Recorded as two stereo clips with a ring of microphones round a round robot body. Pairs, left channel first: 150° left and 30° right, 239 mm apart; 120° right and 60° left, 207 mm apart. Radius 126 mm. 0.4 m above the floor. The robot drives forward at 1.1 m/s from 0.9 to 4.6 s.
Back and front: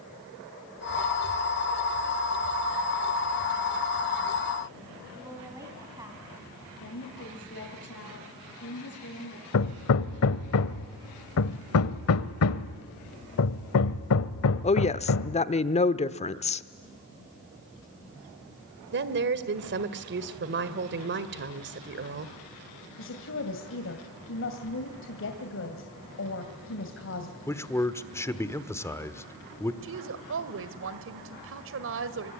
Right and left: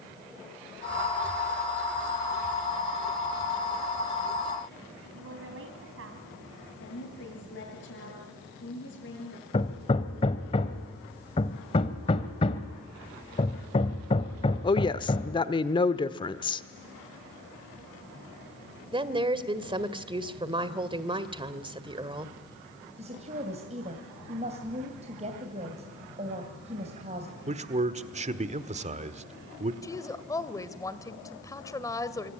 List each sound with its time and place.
5.1 s a woman speaking: 45° left, 2.5 m
6.8 s a woman speaking: 165° right, 8.5 m
9.5 s hammering: 175° left, 0.9 m
14.6 s a woman speaking: 170° right, 0.9 m
18.9 s a woman speaking: straight ahead, 1.8 m
23.0 s a woman speaking: 120° left, 2.5 m
27.5 s a man speaking: 80° left, 1.3 m
29.8 s a woman speaking: 50° right, 1.9 m